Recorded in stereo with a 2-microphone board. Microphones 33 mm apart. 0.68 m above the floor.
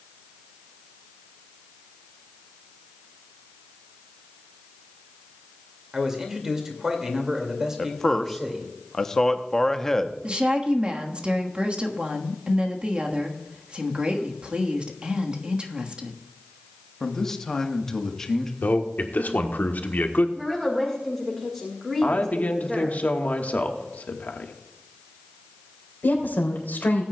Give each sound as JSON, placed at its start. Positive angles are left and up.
{"t": 5.9, "sound": "a man speaking", "side_deg": -15, "distance_m": 2.5}
{"t": 7.8, "sound": "a man speaking", "side_deg": 15, "distance_m": 0.8}
{"t": 10.2, "sound": "a woman speaking", "side_deg": -30, "distance_m": 1.2}
{"t": 17.0, "sound": "a man speaking", "side_deg": 15, "distance_m": 1.2}
{"t": 18.6, "sound": "a man speaking", "side_deg": 65, "distance_m": 1.3}
{"t": 20.4, "sound": "a woman speaking", "side_deg": -5, "distance_m": 1.8}
{"t": 22.0, "sound": "a woman speaking", "side_deg": 55, "distance_m": 1.4}
{"t": 26.0, "sound": "a woman speaking", "side_deg": 70, "distance_m": 4.0}